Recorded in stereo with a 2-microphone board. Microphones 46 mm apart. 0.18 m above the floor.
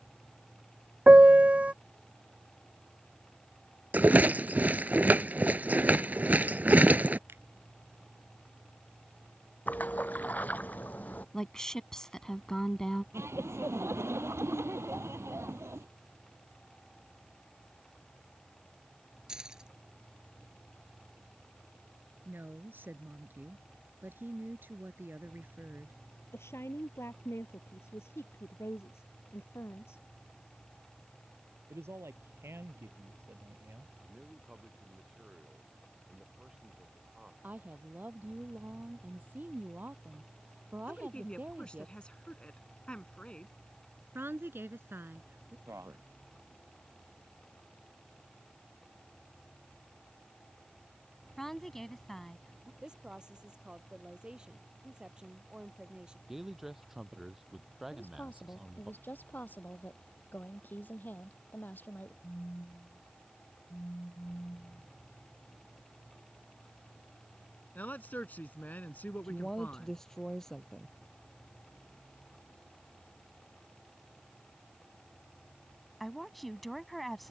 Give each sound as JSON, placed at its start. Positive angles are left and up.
{"t": 1.1, "sound": "a piano", "side_deg": -35}
{"t": 3.9, "sound": "a rattle", "side_deg": -35}
{"t": 7.3, "sound": "a finger snap", "side_deg": -60}
{"t": 9.7, "sound": "a splash", "side_deg": 40}
{"t": 11.3, "sound": "a woman speaking", "side_deg": 15}
{"t": 13.1, "sound": "laughter", "side_deg": -75}
{"t": 19.3, "sound": "keys jangling", "side_deg": -20}
{"t": 22.2, "sound": "a woman speaking", "side_deg": -50}
{"t": 26.3, "sound": "a woman speaking", "side_deg": 65}
{"t": 31.7, "sound": "a man speaking", "side_deg": -70}
{"t": 34.0, "sound": "a man speaking", "side_deg": -10}
{"t": 37.4, "sound": "a woman speaking", "side_deg": -40}
{"t": 40.9, "sound": "a woman speaking", "side_deg": 25}
{"t": 44.1, "sound": "a woman speaking", "side_deg": -55}
{"t": 45.7, "sound": "a man speaking", "side_deg": -75}
{"t": 51.4, "sound": "a woman speaking", "side_deg": 5}
{"t": 52.8, "sound": "a woman speaking", "side_deg": -20}
{"t": 56.3, "sound": "a man speaking", "side_deg": -10}
{"t": 57.9, "sound": "a woman speaking", "side_deg": 40}
{"t": 62.2, "sound": "a phone buzzing", "side_deg": 60}
{"t": 67.8, "sound": "a man speaking", "side_deg": 40}
{"t": 69.2, "sound": "a woman speaking", "side_deg": 5}
{"t": 76.0, "sound": "a woman speaking", "side_deg": 0}